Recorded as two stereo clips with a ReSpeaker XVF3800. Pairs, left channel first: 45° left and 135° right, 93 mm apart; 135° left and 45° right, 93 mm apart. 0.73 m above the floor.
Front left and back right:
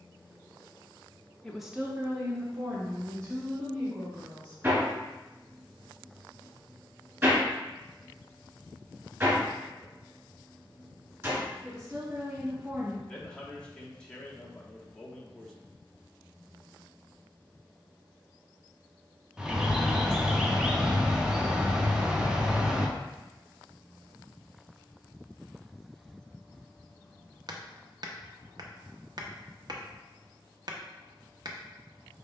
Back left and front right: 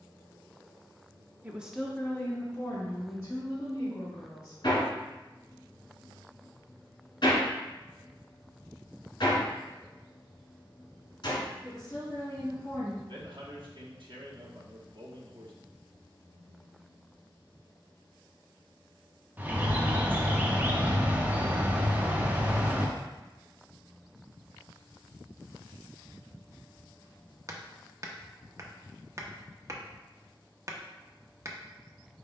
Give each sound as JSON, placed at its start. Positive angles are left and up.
{"t": 1.4, "sound": "a woman speaking", "azimuth_deg": -20, "distance_m": 0.6}
{"t": 4.6, "sound": "hammering", "azimuth_deg": 170, "distance_m": 2.0}
{"t": 11.6, "sound": "a woman speaking", "azimuth_deg": 170, "distance_m": 1.9}
{"t": 13.1, "sound": "a man speaking", "azimuth_deg": -30, "distance_m": 1.1}
{"t": 19.4, "sound": "a bird", "azimuth_deg": -70, "distance_m": 0.6}
{"t": 27.5, "sound": "hammering", "azimuth_deg": -100, "distance_m": 0.6}